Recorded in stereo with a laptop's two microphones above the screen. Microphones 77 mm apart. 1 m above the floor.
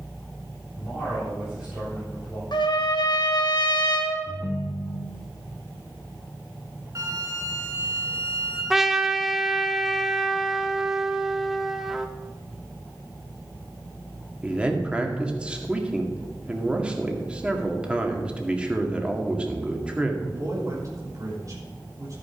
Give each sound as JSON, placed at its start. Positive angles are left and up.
{"t": 0.8, "sound": "a man speaking", "side_deg": -10, "distance_m": 3.5}
{"t": 2.5, "sound": "a trumpet", "side_deg": 70, "distance_m": 1.3}
{"t": 4.3, "sound": "a ringtone", "side_deg": 60, "distance_m": 0.6}
{"t": 7.0, "sound": "a flute", "side_deg": -45, "distance_m": 2.5}
{"t": 8.7, "sound": "a trumpet", "side_deg": -5, "distance_m": 0.5}
{"t": 14.4, "sound": "a man speaking", "side_deg": -15, "distance_m": 1.7}
{"t": 20.2, "sound": "a man speaking", "side_deg": -45, "distance_m": 3.0}